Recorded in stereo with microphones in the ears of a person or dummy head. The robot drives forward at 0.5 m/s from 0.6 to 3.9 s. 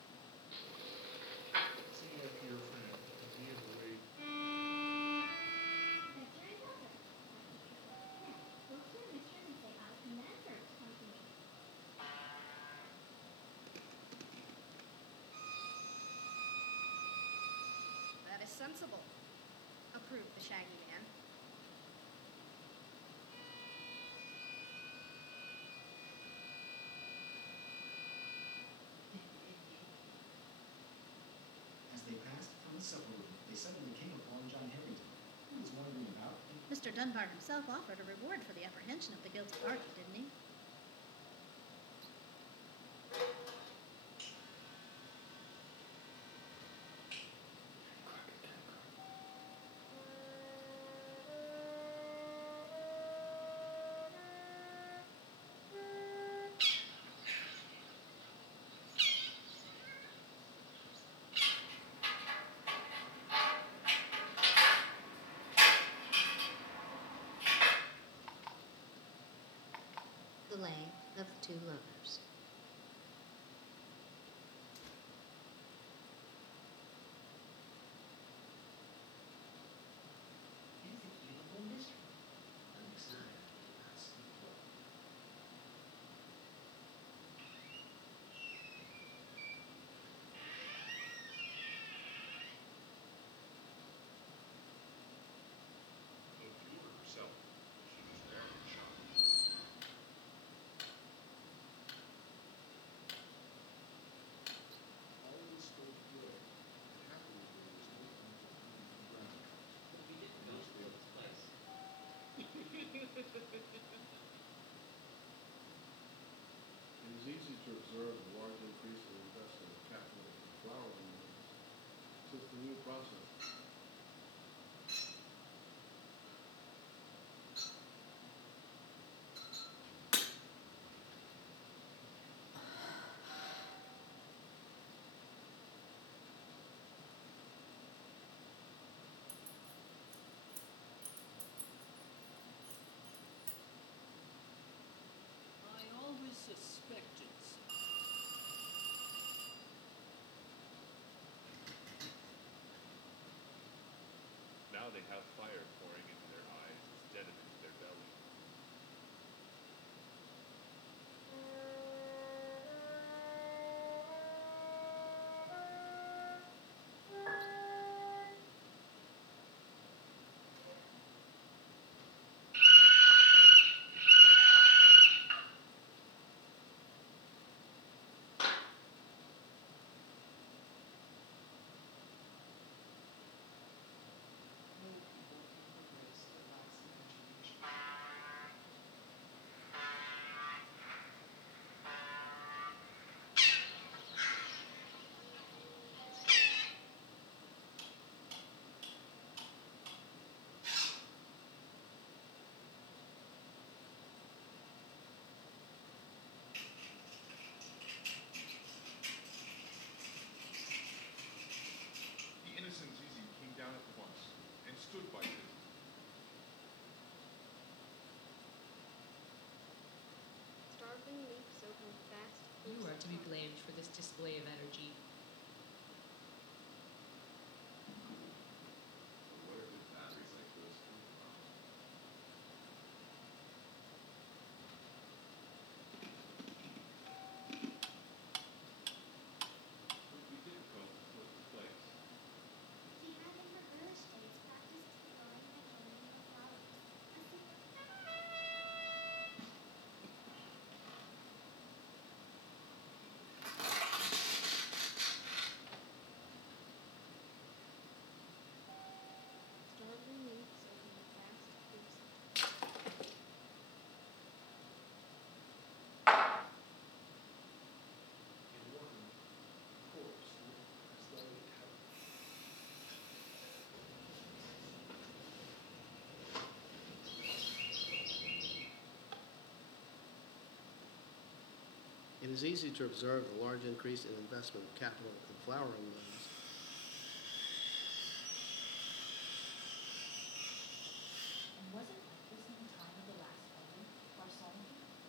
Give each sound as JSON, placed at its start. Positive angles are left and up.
{"t": 0.5, "sound": "keys jangling", "side_deg": -60, "distance_m": 3.0}
{"t": 1.9, "sound": "a man speaking", "side_deg": -35, "distance_m": 1.5}
{"t": 4.2, "sound": "a violin", "side_deg": -45, "distance_m": 4.5}
{"t": 6.1, "sound": "a woman speaking", "side_deg": -30, "distance_m": 1.9}
{"t": 12.0, "sound": "a buzzer", "side_deg": 35, "distance_m": 1.3}
{"t": 13.7, "sound": "chewing", "side_deg": -65, "distance_m": 0.9}
{"t": 15.3, "sound": "a violin", "side_deg": -65, "distance_m": 0.9}
{"t": 18.2, "sound": "a woman speaking", "side_deg": -65, "distance_m": 0.7}
{"t": 23.3, "sound": "a violin", "side_deg": -35, "distance_m": 1.7}
{"t": 29.1, "sound": "laughter", "side_deg": -75, "distance_m": 3.5}
{"t": 31.9, "sound": "a man speaking", "side_deg": -85, "distance_m": 2.5}
{"t": 36.7, "sound": "a woman speaking", "side_deg": -45, "distance_m": 0.5}
{"t": 39.5, "sound": "dishes clattering", "side_deg": 70, "distance_m": 2.5}
{"t": 44.2, "sound": "a buzzer", "side_deg": -20, "distance_m": 2.5}
{"t": 47.8, "sound": "whispering", "side_deg": -35, "distance_m": 2.5}
{"t": 49.9, "sound": "a flute", "side_deg": 0, "distance_m": 1.0}
{"t": 56.6, "sound": "a bird", "side_deg": -35, "distance_m": 0.8}
{"t": 61.4, "sound": "scissors", "side_deg": -25, "distance_m": 5.0}
{"t": 68.3, "sound": "an alarm clock", "side_deg": -5, "distance_m": 1.0}
{"t": 70.5, "sound": "a woman speaking", "side_deg": -25, "distance_m": 0.6}
{"t": 74.8, "sound": "tearing paper", "side_deg": 65, "distance_m": 1.6}
{"t": 80.8, "sound": "a man speaking", "side_deg": 10, "distance_m": 4.0}
{"t": 82.7, "sound": "a man speaking", "side_deg": 25, "distance_m": 5.5}
{"t": 87.4, "sound": "a squeak", "side_deg": -35, "distance_m": 1.5}
{"t": 96.4, "sound": "a man speaking", "side_deg": -85, "distance_m": 1.8}
{"t": 97.9, "sound": "a squeak", "side_deg": 75, "distance_m": 4.0}
{"t": 99.8, "sound": "a clunk", "side_deg": 75, "distance_m": 2.5}
{"t": 105.2, "sound": "a man speaking", "side_deg": 65, "distance_m": 1.6}
{"t": 109.9, "sound": "a man speaking", "side_deg": -80, "distance_m": 4.0}
{"t": 112.4, "sound": "laughter", "side_deg": -40, "distance_m": 0.7}
{"t": 117.0, "sound": "a man speaking", "side_deg": -30, "distance_m": 2.0}
{"t": 123.4, "sound": "a clink", "side_deg": -40, "distance_m": 5.0}
{"t": 130.1, "sound": "breaking glass", "side_deg": 30, "distance_m": 1.0}
{"t": 132.5, "sound": "breathing", "side_deg": 80, "distance_m": 3.0}
{"t": 139.3, "sound": "keys jangling", "side_deg": -50, "distance_m": 1.4}
{"t": 145.6, "sound": "a man speaking", "side_deg": 35, "distance_m": 0.7}
{"t": 147.7, "sound": "a phone ringing", "side_deg": -75, "distance_m": 2.0}
{"t": 151.5, "sound": "a zipper", "side_deg": -80, "distance_m": 3.0}
{"t": 154.7, "sound": "a man speaking", "side_deg": -30, "distance_m": 0.6}
{"t": 161.3, "sound": "a flute", "side_deg": 20, "distance_m": 2.5}
{"t": 167.2, "sound": "a piano", "side_deg": -30, "distance_m": 2.5}
{"t": 170.6, "sound": "dishes clattering", "side_deg": -60, "distance_m": 5.5}
{"t": 172.5, "sound": "a scream", "side_deg": -50, "distance_m": 1.4}
{"t": 178.4, "sound": "a clap", "side_deg": 35, "distance_m": 4.0}
{"t": 184.8, "sound": "a woman speaking", "side_deg": 55, "distance_m": 5.0}
{"t": 187.6, "sound": "a buzzer", "side_deg": -25, "distance_m": 5.5}
{"t": 193.4, "sound": "a bird", "side_deg": 20, "distance_m": 0.5}
{"t": 197.8, "sound": "cutlery clinking", "side_deg": -80, "distance_m": 4.0}
{"t": 200.6, "sound": "a zipper", "side_deg": -60, "distance_m": 5.0}
{"t": 206.5, "sound": "typing on a keyboard", "side_deg": -40, "distance_m": 5.0}
{"t": 212.4, "sound": "a man speaking", "side_deg": 0, "distance_m": 2.0}
{"t": 215.2, "sound": "hammering", "side_deg": 35, "distance_m": 2.5}
{"t": 220.7, "sound": "a woman speaking", "side_deg": -5, "distance_m": 0.7}
{"t": 222.7, "sound": "a woman speaking", "side_deg": 60, "distance_m": 1.1}
{"t": 227.9, "sound": "a drawer", "side_deg": 55, "distance_m": 0.6}
{"t": 229.3, "sound": "a man speaking", "side_deg": -55, "distance_m": 2.5}
{"t": 235.9, "sound": "chewing", "side_deg": -25, "distance_m": 1.1}
{"t": 237.8, "sound": "cutlery clinking", "side_deg": -60, "distance_m": 0.5}
{"t": 240.1, "sound": "a man speaking", "side_deg": -25, "distance_m": 1.8}
{"t": 243.0, "sound": "a woman speaking", "side_deg": -75, "distance_m": 2.0}
{"t": 247.5, "sound": "a trumpet", "side_deg": -30, "distance_m": 1.0}
{"t": 249.4, "sound": "tearing paper", "side_deg": -30, "distance_m": 1.1}
{"t": 255.7, "sound": "a microwave", "side_deg": -10, "distance_m": 0.7}
{"t": 259.7, "sound": "a woman speaking", "side_deg": -30, "distance_m": 0.7}
{"t": 262.4, "sound": "breaking glass", "side_deg": 50, "distance_m": 0.9}
{"t": 266.1, "sound": "a clap", "side_deg": 0, "distance_m": 0.7}
{"t": 268.5, "sound": "a man speaking", "side_deg": 5, "distance_m": 4.0}
{"t": 271.9, "sound": "a running tap", "side_deg": -30, "distance_m": 4.5}
{"t": 273.7, "sound": "a bird", "side_deg": 20, "distance_m": 5.0}
{"t": 278.7, "sound": "a drawer", "side_deg": -75, "distance_m": 1.2}
{"t": 282.2, "sound": "a man speaking", "side_deg": 60, "distance_m": 0.7}
{"t": 286.0, "sound": "cutlery clinking", "side_deg": -35, "distance_m": 3.0}
{"t": 291.6, "sound": "a woman speaking", "side_deg": 20, "distance_m": 3.0}